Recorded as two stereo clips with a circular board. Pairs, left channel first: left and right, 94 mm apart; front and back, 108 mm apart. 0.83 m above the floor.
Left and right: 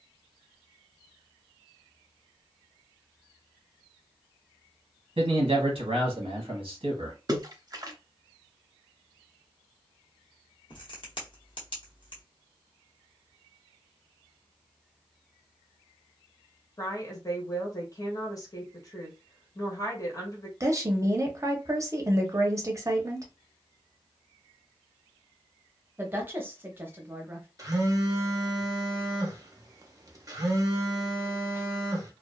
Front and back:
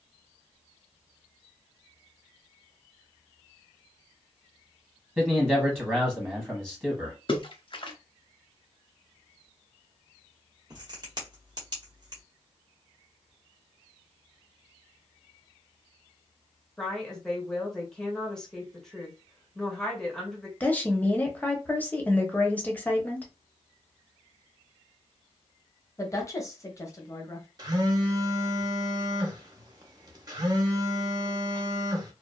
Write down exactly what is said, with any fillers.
Sydney endeavored to rouse the man from his stupor. Try as they will, they cannot escape the truth, nor hide it under the... Does she mean it? Cried Percy in the greatest excitement. The Duchess, suggested Lord Rufford.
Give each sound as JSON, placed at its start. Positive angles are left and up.
{"t": 5.2, "sound": "a man speaking", "azimuth_deg": -105, "distance_m": 0.8}
{"t": 7.3, "sound": "a splash", "azimuth_deg": -40, "distance_m": 0.5}
{"t": 10.7, "sound": "a crack", "azimuth_deg": 125, "distance_m": 1.0}
{"t": 16.8, "sound": "a woman speaking", "azimuth_deg": 80, "distance_m": 0.9}
{"t": 20.6, "sound": "a woman speaking", "azimuth_deg": -65, "distance_m": 0.7}
{"t": 26.0, "sound": "a woman speaking", "azimuth_deg": -40, "distance_m": 0.8}
{"t": 27.6, "sound": "a phone buzzing", "azimuth_deg": -135, "distance_m": 0.7}